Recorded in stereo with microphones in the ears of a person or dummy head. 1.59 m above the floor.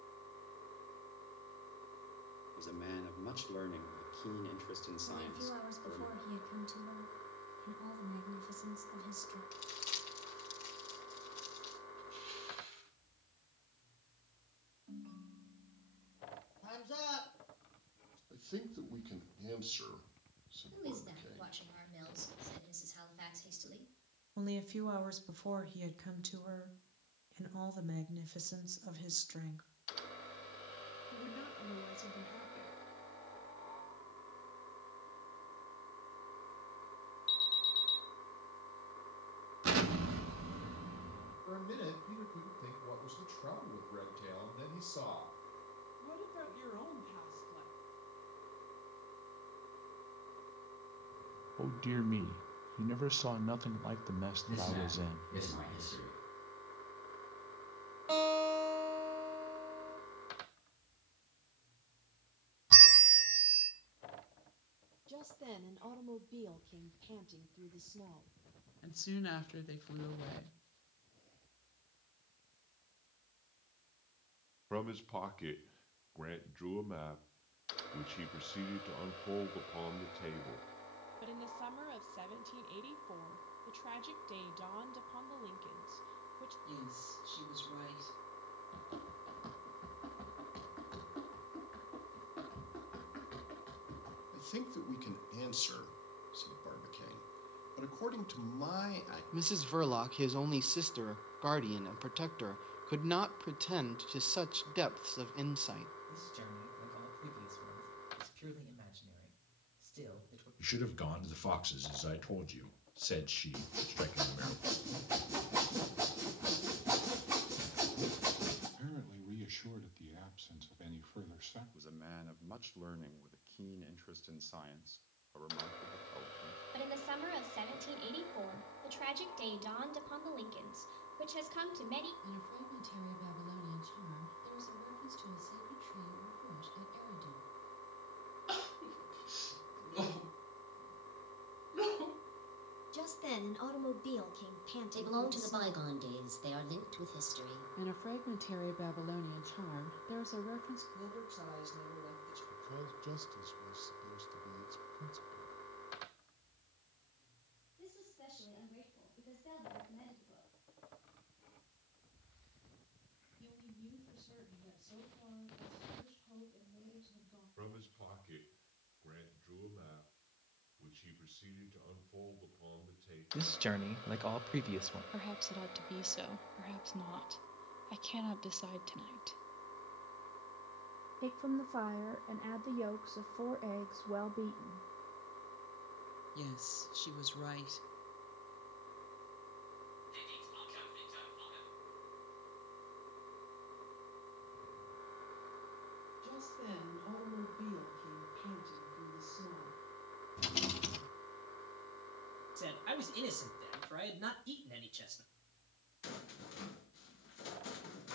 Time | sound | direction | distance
2.6 | a man speaking | 60° left (ahead or behind) | 3 m
5.1 | a woman speaking | 80° right | 3 m
9.5 | crumpling | 50° left (ahead or behind) | 3 m
12.0 | crushing | 30° right (ahead or behind) | 8 m
14.9 | a ringtone | 50° right (ahead or behind) | 2.5 m
16.6 | a man speaking | 70° left (ahead or behind) | 2 m
18.3 | a man speaking | 30° right (ahead or behind) | 2.5 m
20.7 | a woman speaking | 55° right (ahead or behind) | 6 m
24.4 | a woman speaking | 55° right (ahead or behind) | 1.3 m
31.1 | a woman speaking | 60° left (ahead or behind) | 2.5 m
37.3 | an alarm | 25° left (ahead or behind) | 2 m
39.6 | an explosion | 85° right | 2 m
41.5 | a man speaking | 45° left (ahead or behind) | 4 m
46.0 | a woman speaking | 40° left (ahead or behind) | 2.5 m
51.6 | a man speaking | 20° right (ahead or behind) | 1.0 m
54.5 | a man speaking | 10° left (ahead or behind) | 7 m
58.1 | a guitar | 10° right (ahead or behind) | 4.5 m
62.7 | a bell | 65° right (ahead or behind) | 3 m
65.1 | a woman speaking | 30° right (ahead or behind) | 1.1 m
68.8 | a woman speaking | 80° left | 1.2 m
74.7 | a man speaking | 5° right (ahead or behind) | 0.7 m
81.2 | a woman speaking | 35° right (ahead or behind) | 1.0 m
86.7 | a woman speaking | 30° right (ahead or behind) | 8 m
88.7 | running footsteps | 35° right (ahead or behind) | 3 m
94.3 | a man speaking | 65° left (ahead or behind) | 2.5 m
99.3 | a man speaking | 5° right (ahead or behind) | 0.6 m
106.1 | a man speaking | 50° right (ahead or behind) | 4.5 m
110.6 | a man speaking | 75° left (ahead or behind) | 1.4 m
113.5 | sawing | 10° right (ahead or behind) | 2.5 m
118.8 | a man speaking | 40° right (ahead or behind) | 2.0 m
121.7 | a man speaking | 15° right (ahead or behind) | 1.2 m
126.7 | a woman speaking | 55° right (ahead or behind) | 3 m
132.2 | a woman speaking | 80° right | 5 m
138.5 | crying | centre (ahead or behind) | 5.5 m
142.9 | a woman speaking | 75° left (ahead or behind) | 1.9 m
144.9 | a woman speaking | 65° right (ahead or behind) | 2.0 m
147.8 | a woman speaking | 15° left (ahead or behind) | 0.7 m
150.9 | a woman speaking | 20° right (ahead or behind) | 6.5 m
152.5 | a man speaking | 75° right (ahead or behind) | 1.1 m
157.8 | a woman speaking | 30° left (ahead or behind) | 7 m
163.4 | a woman speaking | 5° right (ahead or behind) | 9 m
167.6 | a man speaking | 85° right | 4.5 m
173.3 | a man speaking | 5° right (ahead or behind) | 0.8 m
175.1 | a woman speaking | 5° right (ahead or behind) | 0.6 m
181.2 | a woman speaking | 20° right (ahead or behind) | 0.5 m
186.3 | a woman speaking | 80° left | 0.8 m
190.1 | whispering | centre (ahead or behind) | 8.5 m
196.2 | a woman speaking | 35° right (ahead or behind) | 3.5 m
200.4 | a rattle | 40° left (ahead or behind) | 2 m
202.6 | a man speaking | 55° right (ahead or behind) | 2.5 m
206.0 | a rattle | 70° left (ahead or behind) | 1.6 m